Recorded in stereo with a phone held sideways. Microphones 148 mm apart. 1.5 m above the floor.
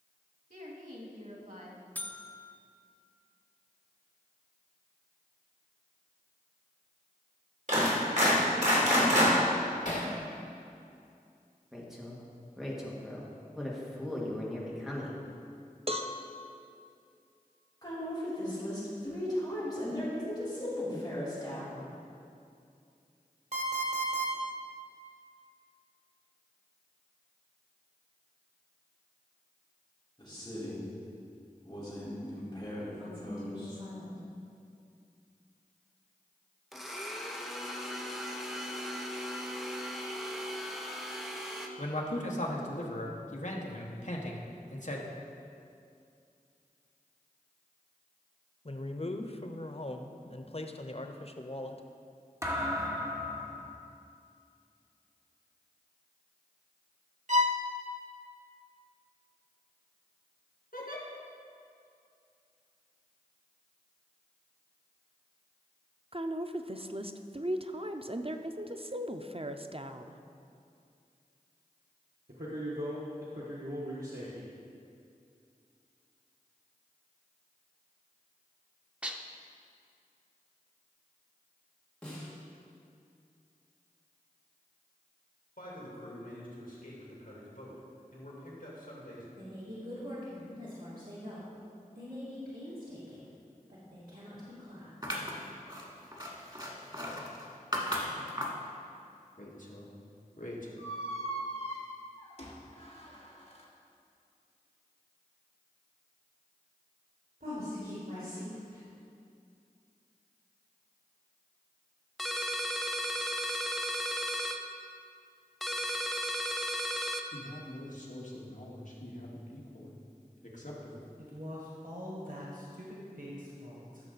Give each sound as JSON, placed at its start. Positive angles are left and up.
{"t": 0.5, "sound": "a woman speaking", "side_deg": -65, "distance_m": 1.8}
{"t": 1.9, "sound": "a buzzer", "side_deg": 10, "distance_m": 0.6}
{"t": 7.7, "sound": "a clap", "side_deg": -55, "distance_m": 3.0}
{"t": 9.8, "sound": "hammering", "side_deg": 60, "distance_m": 2.0}
{"t": 11.7, "sound": "a woman speaking", "side_deg": 0, "distance_m": 1.8}
{"t": 15.9, "sound": "a cowbell", "side_deg": -40, "distance_m": 0.6}
{"t": 17.8, "sound": "a woman speaking", "side_deg": 30, "distance_m": 4.0}
{"t": 23.5, "sound": "an alarm clock", "side_deg": -55, "distance_m": 1.8}
{"t": 30.2, "sound": "a man speaking", "side_deg": 30, "distance_m": 4.0}
{"t": 33.0, "sound": "a woman speaking", "side_deg": -35, "distance_m": 3.0}
{"t": 36.7, "sound": "a blender", "side_deg": 0, "distance_m": 0.8}
{"t": 41.8, "sound": "a man speaking", "side_deg": 60, "distance_m": 1.1}
{"t": 48.6, "sound": "a man speaking", "side_deg": 40, "distance_m": 0.6}
{"t": 52.4, "sound": "a thud", "side_deg": -20, "distance_m": 1.1}
{"t": 57.3, "sound": "a violin", "side_deg": -55, "distance_m": 0.5}
{"t": 60.7, "sound": "a giggle", "side_deg": 80, "distance_m": 1.7}
{"t": 66.1, "sound": "a woman speaking", "side_deg": -40, "distance_m": 0.5}
{"t": 72.3, "sound": "a man speaking", "side_deg": -80, "distance_m": 1.2}
{"t": 79.0, "sound": "dishes clattering", "side_deg": -10, "distance_m": 0.6}
{"t": 82.0, "sound": "a snare drum", "side_deg": 10, "distance_m": 2.5}
{"t": 85.6, "sound": "a man speaking", "side_deg": 70, "distance_m": 3.0}
{"t": 89.4, "sound": "a woman speaking", "side_deg": -80, "distance_m": 2.5}
{"t": 95.0, "sound": "scissors", "side_deg": -30, "distance_m": 1.4}
{"t": 99.4, "sound": "a woman speaking", "side_deg": 65, "distance_m": 1.7}
{"t": 100.8, "sound": "a squeak", "side_deg": 45, "distance_m": 1.2}
{"t": 107.4, "sound": "a woman speaking", "side_deg": -90, "distance_m": 4.0}
{"t": 112.2, "sound": "a ringtone", "side_deg": 0, "distance_m": 0.6}
{"t": 117.3, "sound": "a man speaking", "side_deg": 60, "distance_m": 1.8}
{"t": 121.2, "sound": "a man speaking", "side_deg": -65, "distance_m": 1.5}